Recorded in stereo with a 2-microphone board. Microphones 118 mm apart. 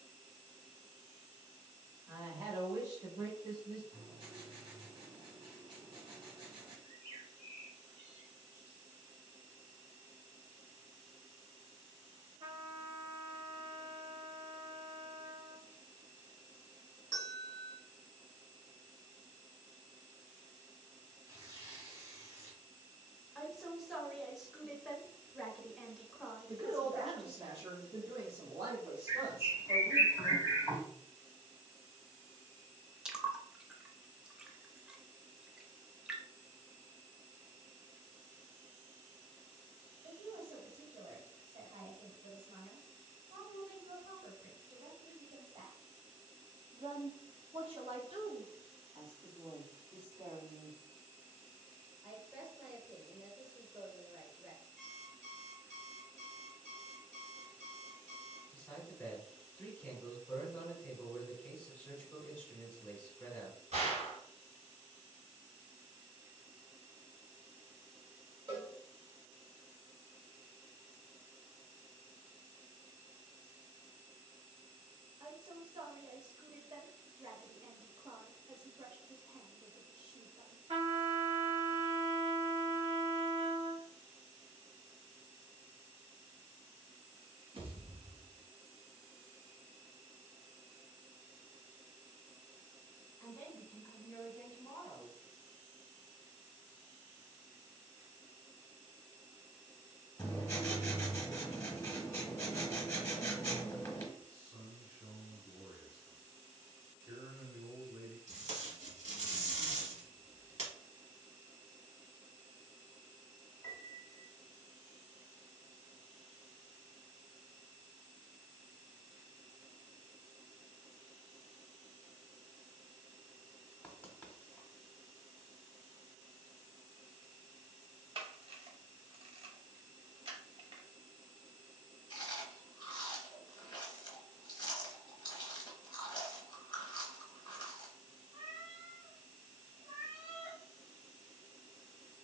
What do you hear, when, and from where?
2.1 s a woman speaking: 20° right (ahead or behind), 1.3 m; by 3.8 s 45° right (ahead or behind), 1.5 m
3.9 s writing: 45° right (ahead or behind), 2.0 m
6.8 s a bird: 60° right (ahead or behind), 0.8 m
12.4 s a trumpet: 55° right (ahead or behind), 0.9 m
17.1 s a bell: 25° left (ahead or behind), 1.0 m
21.3 s tearing paper: 40° right (ahead or behind), 1.9 m
23.4 s a woman speaking: centre (ahead or behind), 1.0 m
26.5 s a woman speaking: 30° right (ahead or behind), 1.7 m
29.1 s a bird: 30° right (ahead or behind), 1.7 m
33.0 s a splash: 5° right (ahead or behind), 0.5 m
40.0 s a woman speaking: 50° right (ahead or behind), 1.8 m
46.7 s a woman speaking: 50° right (ahead or behind), 1.6 m
52.0 s a woman speaking: 10° right (ahead or behind), 1.0 m
54.8 s an alarm clock: 80° right, 1.6 m
58.5 s a man speaking: 15° left (ahead or behind), 1.4 m
63.7 s a gunshot: 85° right, 1.6 m
68.5 s a cowbell: 45° right (ahead or behind), 1.3 m
75.2 s a woman speaking: 40° right (ahead or behind), 1.0 m
80.7 s a trumpet: 55° right (ahead or behind), 1.2 m
87.5 s a pop: 60° right (ahead or behind), 1.8 m
93.2 s a woman speaking: 20° left (ahead or behind), 1.1 m
100.2 s writing: 25° left (ahead or behind), 0.9 m
104.2 s a man speaking: 25° right (ahead or behind), 1.6 m
108.3 s tape being pulled: 75° right (ahead or behind), 1.0 m
113.6 s a piano: 20° left (ahead or behind), 1.0 m
123.8 s writing: 15° left (ahead or behind), 0.7 m
128.2 s a camera shutter: 50° right (ahead or behind), 0.7 m
132.1 s chewing: 40° left (ahead or behind), 0.7 m
138.3 s a cat meowing: 45° right (ahead or behind), 1.0 m